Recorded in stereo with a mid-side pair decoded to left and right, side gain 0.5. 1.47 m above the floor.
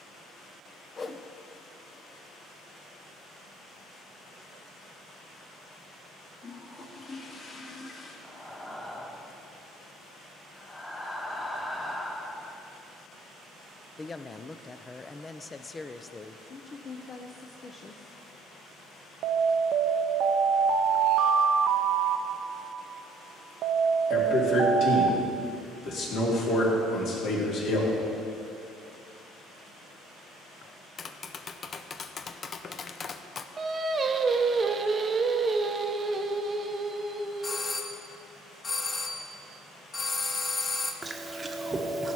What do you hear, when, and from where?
1.0 s a whoosh: 30° left, 0.6 m
6.4 s a toilet flushing: 45° left, 3 m
8.2 s breathing: 10° left, 1.3 m
14.0 s a woman speaking: 25° left, 0.6 m
16.5 s a woman speaking: 40° left, 0.7 m
19.2 s an alarm: 70° right, 0.6 m
24.1 s a man speaking: 65° left, 4 m
31.0 s tapping: 40° left, 0.6 m
33.6 s singing: 40° right, 0.8 m
37.4 s a doorbell: 25° left, 1.3 m
41.0 s chewing: 30° right, 1.0 m